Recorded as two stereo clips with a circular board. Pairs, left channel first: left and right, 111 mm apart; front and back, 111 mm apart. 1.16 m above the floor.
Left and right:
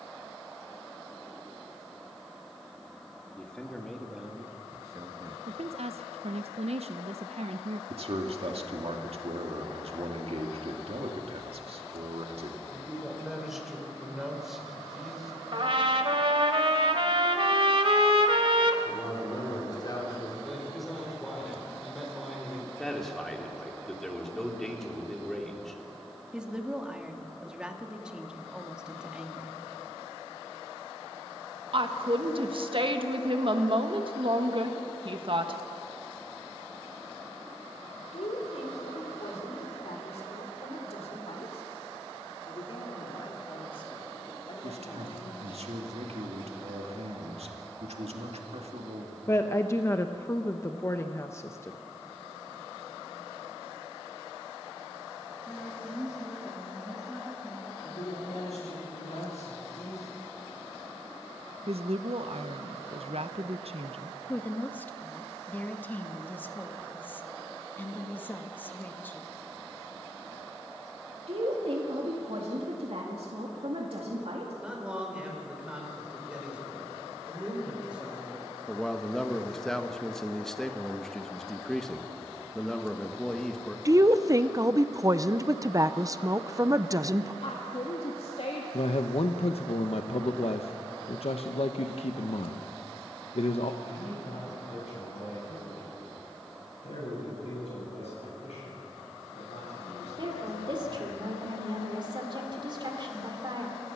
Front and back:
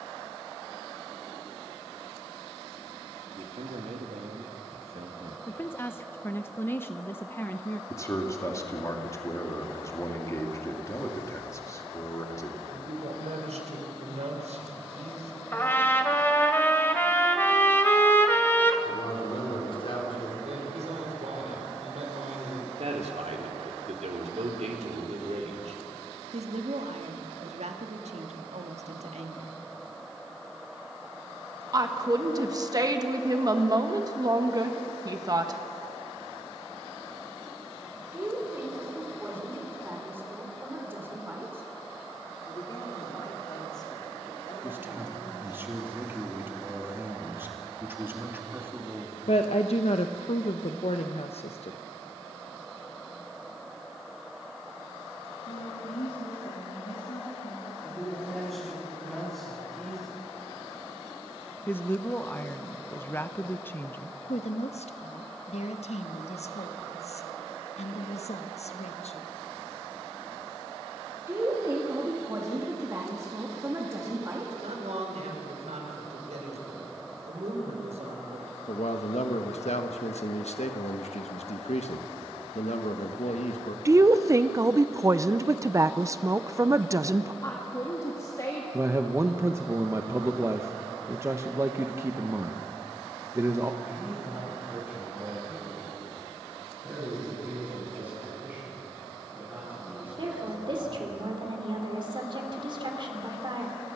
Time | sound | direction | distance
3.4 | a man speaking | 170° left | 2.5 m
5.5 | a woman speaking | 70° right | 0.6 m
7.9 | a man speaking | 60° right | 2 m
12.7 | a man speaking | 175° right | 3.5 m
15.5 | a trumpet | 65° right | 1.5 m
18.9 | a man speaking | 40° left | 4.5 m
20.4 | a man speaking | straight behind | 4 m
22.8 | a man speaking | 175° left | 3 m
26.3 | a woman speaking | 170° right | 1.8 m
31.7 | a woman speaking | 125° right | 1.6 m
38.1 | a woman speaking | 110° left | 4 m
42.5 | a man speaking | 50° left | 3.5 m
44.6 | a man speaking | 110° right | 2.5 m
49.3 | a woman speaking | 25° left | 0.7 m
55.5 | a woman speaking | 5° right | 3 m
57.8 | a man speaking | 90° left | 8.5 m
61.7 | a woman speaking | 70° right | 0.8 m
64.3 | a woman speaking | 15° left | 1.2 m
71.3 | a woman speaking | 115° right | 2 m
74.6 | a man speaking | 170° right | 5 m
78.7 | a man speaking | 5° left | 1.2 m
83.8 | a woman speaking | 130° right | 0.7 m
87.4 | a woman speaking | 60° left | 2 m
88.7 | a man speaking | 115° left | 0.9 m
93.8 | a man speaking | 110° left | 8.5 m
100.2 | a woman speaking | 135° right | 3 m